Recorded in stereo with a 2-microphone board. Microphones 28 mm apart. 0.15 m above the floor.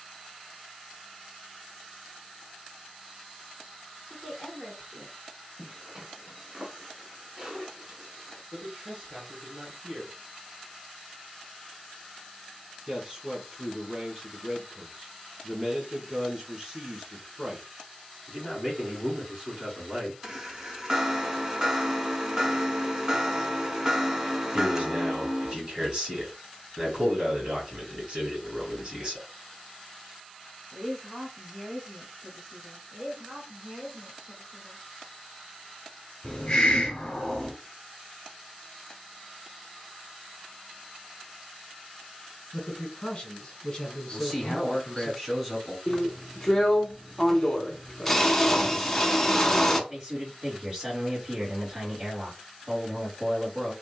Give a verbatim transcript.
Did they ever appear? But the trespasser did not hear. Death swept through the ranks of the redcoats. The men at the guns were seized with fright. He did not make any movement to switch out the light. Here it is now, if you care to see it. And I pulled it out of the document that exhibited the Roman Zisa. It is hot in here, isn't it, said the Caesar? It is hot in here, isn't it, said the Caesar? With the precautions which have been We'll so see how Archicraft shows up. Drill on door. A suited figure suddenly appeared in the tiny airlock, holding a coil of rope.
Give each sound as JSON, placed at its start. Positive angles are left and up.
{"t": 4.1, "sound": "a woman speaking", "side_deg": -55, "distance_m": 2.0}
{"t": 5.6, "sound": "a zipper", "side_deg": -30, "distance_m": 0.8}
{"t": 8.5, "sound": "a man speaking", "side_deg": -25, "distance_m": 2.0}
{"t": 12.9, "sound": "a man speaking", "side_deg": -15, "distance_m": 1.5}
{"t": 18.3, "sound": "a man speaking", "side_deg": -25, "distance_m": 1.4}
{"t": 20.2, "sound": "a chime", "side_deg": -20, "distance_m": 0.6}
{"t": 24.5, "sound": "a man speaking", "side_deg": -35, "distance_m": 1.9}
{"t": 30.7, "sound": "a woman speaking", "side_deg": -10, "distance_m": 1.3}
{"t": 32.9, "sound": "a woman speaking", "side_deg": -45, "distance_m": 1.6}
{"t": 36.2, "sound": "a hiss", "side_deg": 30, "distance_m": 1.0}
{"t": 42.5, "sound": "a man speaking", "side_deg": 25, "distance_m": 1.5}
{"t": 44.1, "sound": "a man speaking", "side_deg": -5, "distance_m": 1.0}
{"t": 45.9, "sound": "a drill", "side_deg": 10, "distance_m": 0.6}
{"t": 49.9, "sound": "a man speaking", "side_deg": -45, "distance_m": 2.0}